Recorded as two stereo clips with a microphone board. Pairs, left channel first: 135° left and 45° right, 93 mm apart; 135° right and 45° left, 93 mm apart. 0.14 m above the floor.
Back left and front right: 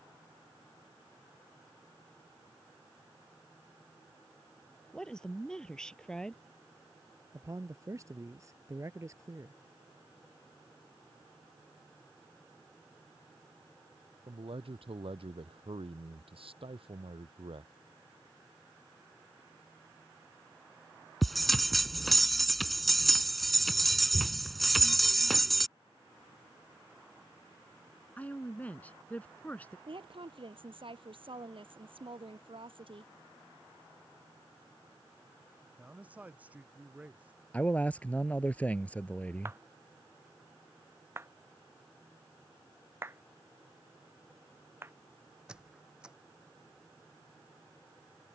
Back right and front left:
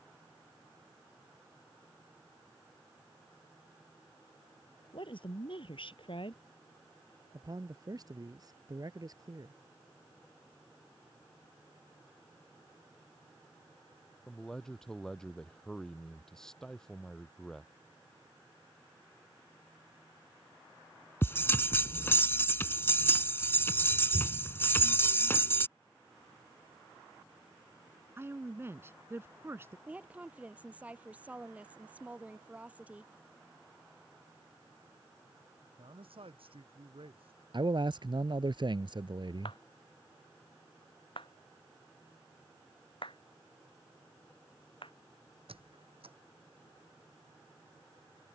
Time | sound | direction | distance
4.9 | a woman speaking | 145° right | ?
7.3 | a man speaking | 5° left | ?
14.3 | a man speaking | 50° right | ?
21.2 | a bell | 135° right | ?
28.2 | a woman speaking | 80° left | ?
29.9 | a woman speaking | 30° right | ?
35.8 | a man speaking | 30° left | ?
37.5 | a man speaking | 60° left | ?
39.5 | a clap | 110° right | ?
45.5 | a squeak | 35° left | ?